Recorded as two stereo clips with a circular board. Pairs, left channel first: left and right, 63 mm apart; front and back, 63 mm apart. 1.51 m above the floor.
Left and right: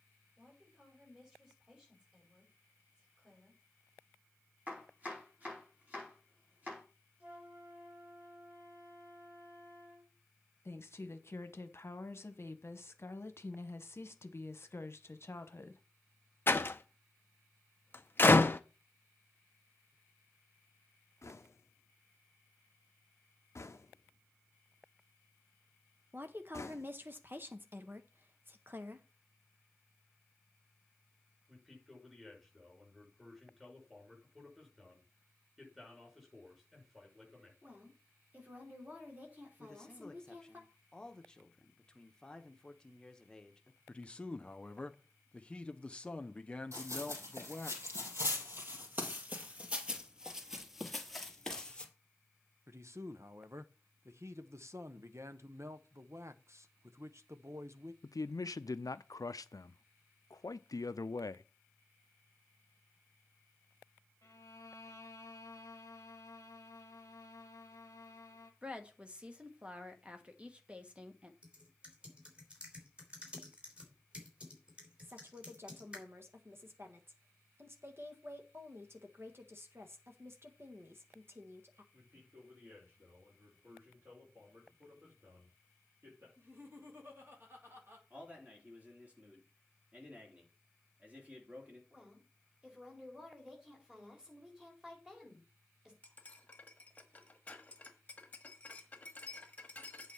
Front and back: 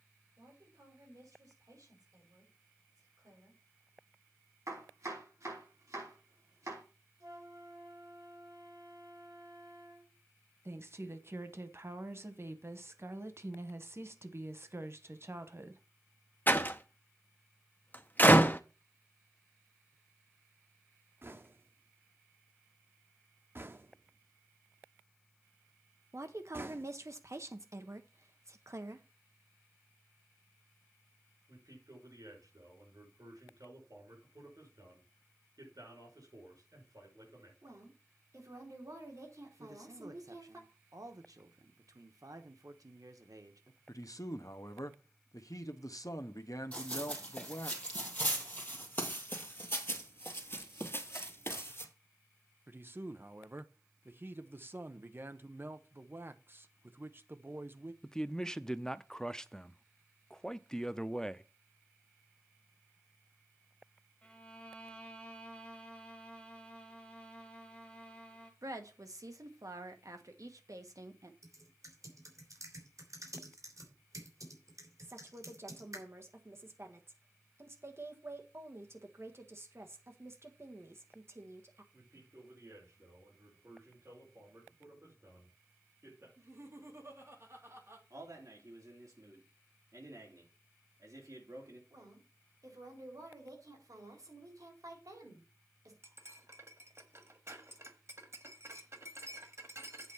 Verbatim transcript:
Why do you call her Mistress Patience, Edward? Said Clara. Thanks to the curative powers of Apis, Scarlatina has ceased to be a scourge to childhood. Why do you call her Mistress Patience, Edward? Said Clara. We peeked over the edge, though, and heard Persian tell the farmer to put up his gun, get down off his horse, and fight like a man. Well, if we're underwater, they can't fight us. With a single exception, all the children between five and fourteen years of age. Pretty soon, however, the heat of the sun began to melt the wax. Pretty soon, however, the heat of the sun began to melt the wax with which the boys wicked. But the admission did not crush them. Quite the other way. Bread was seasoned flour after each basting, and such were the gentle murmurs of Missus Bennet, and they gave way only to the greater distress of Mister Bingley's continued act. We peeked over the edge, though, and heard Persian tell the farmer to put up his gun, get down. All that night he was in this mood, and in agony, as if he had broken it. Well, if we're underwater, they can't fight us, and we can't fight them.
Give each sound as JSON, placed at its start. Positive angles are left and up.
{"t": 0.4, "sound": "a woman speaking", "azimuth_deg": -165, "distance_m": 5.5}
{"t": 4.7, "sound": "chopping", "azimuth_deg": -150, "distance_m": 5.0}
{"t": 7.2, "sound": "a flute", "azimuth_deg": -155, "distance_m": 1.6}
{"t": 10.7, "sound": "a woman speaking", "azimuth_deg": 135, "distance_m": 1.1}
{"t": 16.5, "sound": "a door slam", "azimuth_deg": 50, "distance_m": 0.6}
{"t": 21.2, "sound": "knocking", "azimuth_deg": 130, "distance_m": 0.6}
{"t": 26.1, "sound": "a woman speaking", "azimuth_deg": -145, "distance_m": 1.1}
{"t": 31.5, "sound": "a man speaking", "azimuth_deg": -175, "distance_m": 5.5}
{"t": 37.6, "sound": "a woman speaking", "azimuth_deg": -150, "distance_m": 3.5}
{"t": 39.6, "sound": "a man speaking", "azimuth_deg": 170, "distance_m": 1.2}
{"t": 43.9, "sound": "a man speaking", "azimuth_deg": 20, "distance_m": 0.8}
{"t": 46.7, "sound": "running footsteps", "azimuth_deg": -70, "distance_m": 3.0}
{"t": 52.7, "sound": "a man speaking", "azimuth_deg": -130, "distance_m": 0.8}
{"t": 58.0, "sound": "a man speaking", "azimuth_deg": 80, "distance_m": 0.5}
{"t": 64.2, "sound": "a violin", "azimuth_deg": 70, "distance_m": 1.0}
{"t": 68.6, "sound": "a woman speaking", "azimuth_deg": -160, "distance_m": 1.3}
{"t": 71.4, "sound": "typing on a keyboard", "azimuth_deg": -160, "distance_m": 3.0}
{"t": 75.0, "sound": "a woman speaking", "azimuth_deg": -135, "distance_m": 1.5}
{"t": 81.9, "sound": "a man speaking", "azimuth_deg": -140, "distance_m": 4.5}
{"t": 86.4, "sound": "laughter", "azimuth_deg": -140, "distance_m": 3.5}
{"t": 88.1, "sound": "a man speaking", "azimuth_deg": -155, "distance_m": 3.5}
{"t": 91.9, "sound": "a woman speaking", "azimuth_deg": -165, "distance_m": 4.0}
{"t": 96.0, "sound": "cutlery clinking", "azimuth_deg": 150, "distance_m": 1.4}